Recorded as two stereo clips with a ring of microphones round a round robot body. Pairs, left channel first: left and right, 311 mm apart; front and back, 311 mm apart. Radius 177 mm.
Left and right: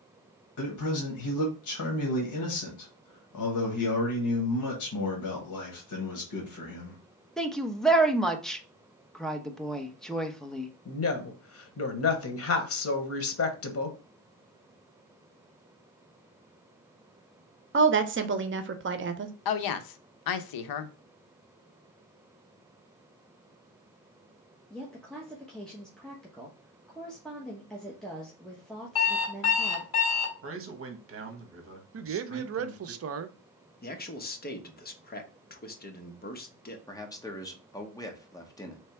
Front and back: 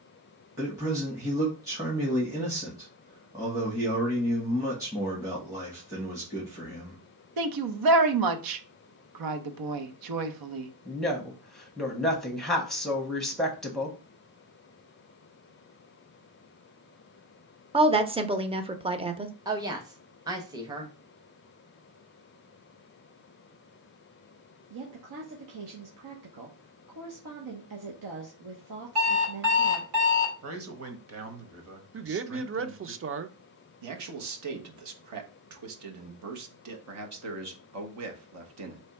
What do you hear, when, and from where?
0.6 s a man speaking: 100° left, 1.4 m
7.4 s a woman speaking: straight behind, 0.9 m
10.8 s a woman speaking: 90° left, 1.1 m
17.7 s a woman speaking: 115° right, 0.8 m
19.4 s a woman speaking: 100° left, 0.6 m
24.7 s a woman speaking: straight behind, 1.2 m
28.9 s an alarm clock: 130° left, 2.5 m
30.4 s a man speaking: 135° right, 1.4 m
31.9 s a man speaking: 130° right, 0.7 m
33.8 s a man speaking: 150° left, 1.1 m
36.9 s a man speaking: 165° left, 1.3 m